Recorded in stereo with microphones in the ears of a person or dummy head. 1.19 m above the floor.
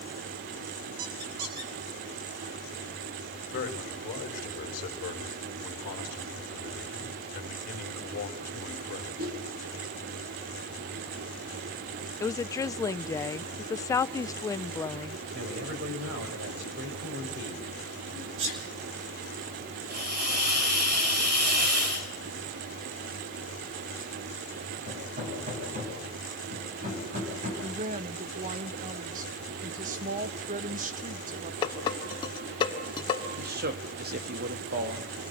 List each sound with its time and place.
1.0 s a squeak: 90° right, 7 m
3.5 s a man speaking: 50° left (ahead or behind), 3.5 m
9.2 s a whoosh: 50° right (ahead or behind), 5 m
12.2 s a woman speaking: 15° left (ahead or behind), 0.5 m
15.3 s a man speaking: 55° right (ahead or behind), 4.5 m
18.4 s a sneeze: 65° right (ahead or behind), 6.5 m
19.9 s a hiss: 50° right (ahead or behind), 6.5 m
24.9 s hammering: 40° right (ahead or behind), 7.5 m
27.6 s a woman speaking: 35° right (ahead or behind), 1.0 m
31.6 s dishes clattering: 25° left (ahead or behind), 2 m
33.4 s a man speaking: 45° right (ahead or behind), 1.8 m